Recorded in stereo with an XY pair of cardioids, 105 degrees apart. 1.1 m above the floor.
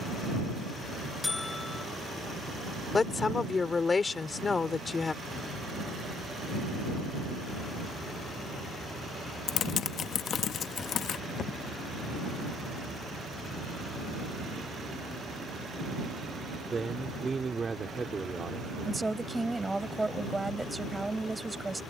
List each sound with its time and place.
1.2 s a buzzer: 20° left
2.9 s a woman speaking: 30° left
9.5 s typing on a keyboard: 60° left
11.4 s a thud: 55° left
16.7 s a man speaking: 30° right
18.9 s a woman speaking: 15° right